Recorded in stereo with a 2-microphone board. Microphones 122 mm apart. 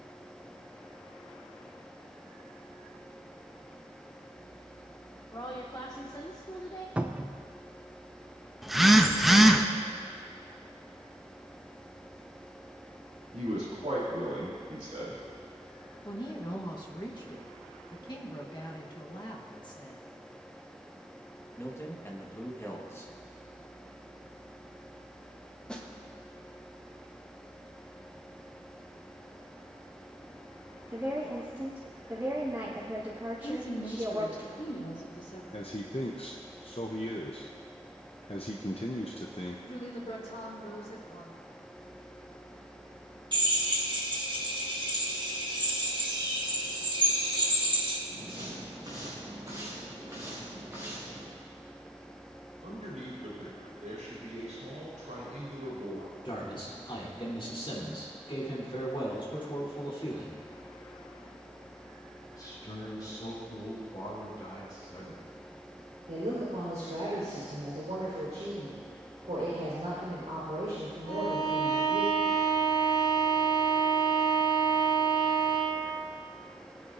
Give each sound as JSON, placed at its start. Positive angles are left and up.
{"t": 5.3, "sound": "a woman speaking", "side_deg": 30, "distance_m": 0.9}
{"t": 7.0, "sound": "a cupboard door", "side_deg": -10, "distance_m": 0.5}
{"t": 8.6, "sound": "a phone buzzing", "side_deg": 0, "distance_m": 0.6}
{"t": 13.3, "sound": "a man speaking", "side_deg": -65, "distance_m": 3.0}
{"t": 16.1, "sound": "a woman speaking", "side_deg": 35, "distance_m": 1.3}
{"t": 21.6, "sound": "a man speaking", "side_deg": 20, "distance_m": 1.6}
{"t": 25.7, "sound": "a snare drum", "side_deg": 10, "distance_m": 1.2}
{"t": 30.9, "sound": "a woman speaking", "side_deg": -15, "distance_m": 1.9}
{"t": 33.4, "sound": "a woman speaking", "side_deg": 85, "distance_m": 2.5}
{"t": 35.5, "sound": "a man speaking", "side_deg": 55, "distance_m": 0.7}
{"t": 39.7, "sound": "a woman speaking", "side_deg": 85, "distance_m": 3.0}
{"t": 43.3, "sound": "a drill", "side_deg": -40, "distance_m": 1.5}
{"t": 48.1, "sound": "footsteps", "side_deg": -45, "distance_m": 3.5}
{"t": 52.6, "sound": "a man speaking", "side_deg": -85, "distance_m": 4.0}
{"t": 56.2, "sound": "a man speaking", "side_deg": 45, "distance_m": 4.0}
{"t": 62.3, "sound": "a man speaking", "side_deg": 35, "distance_m": 5.0}
{"t": 66.1, "sound": "a woman speaking", "side_deg": -75, "distance_m": 5.0}
{"t": 71.0, "sound": "a violin", "side_deg": 65, "distance_m": 5.0}